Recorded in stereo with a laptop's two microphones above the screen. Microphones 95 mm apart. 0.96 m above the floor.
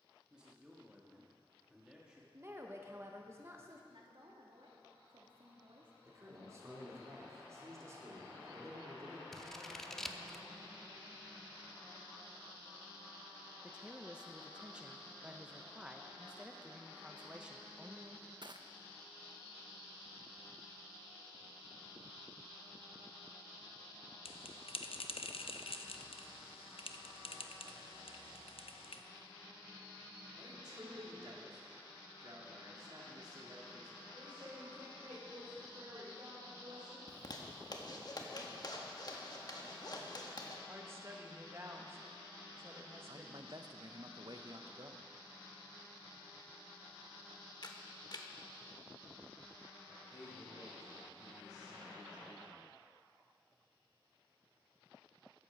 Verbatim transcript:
Missus Gilmore admitted, and there she... Merriwig, however, was not so... The Colonel, slowly with wrath, seized his food, The tailor listened with attention, but his reply, instead of giving him consolation, only... I did my best to bring him up the way he ought to go.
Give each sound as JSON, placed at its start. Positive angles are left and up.
{"t": 0.3, "sound": "a man speaking", "side_deg": -10, "distance_m": 1.5}
{"t": 2.3, "sound": "a woman speaking", "side_deg": -25, "distance_m": 0.7}
{"t": 3.9, "sound": "a woman speaking", "side_deg": -60, "distance_m": 1.7}
{"t": 6.0, "sound": "a man speaking", "side_deg": -30, "distance_m": 3.0}
{"t": 9.3, "sound": "scissors", "side_deg": 5, "distance_m": 0.8}
{"t": 13.6, "sound": "a man speaking", "side_deg": -10, "distance_m": 0.6}
{"t": 18.4, "sound": "crushing", "side_deg": -55, "distance_m": 0.5}
{"t": 24.2, "sound": "a bell", "side_deg": 85, "distance_m": 0.6}
{"t": 30.4, "sound": "a man speaking", "side_deg": -45, "distance_m": 2.5}
{"t": 34.1, "sound": "a woman speaking", "side_deg": -55, "distance_m": 3.5}
{"t": 37.1, "sound": "a zipper", "side_deg": 45, "distance_m": 1.4}
{"t": 40.7, "sound": "a woman speaking", "side_deg": -25, "distance_m": 1.0}
{"t": 43.1, "sound": "a man speaking", "side_deg": -50, "distance_m": 0.6}
{"t": 47.6, "sound": "a camera shutter", "side_deg": 45, "distance_m": 0.8}
{"t": 49.9, "sound": "a man speaking", "side_deg": 45, "distance_m": 5.0}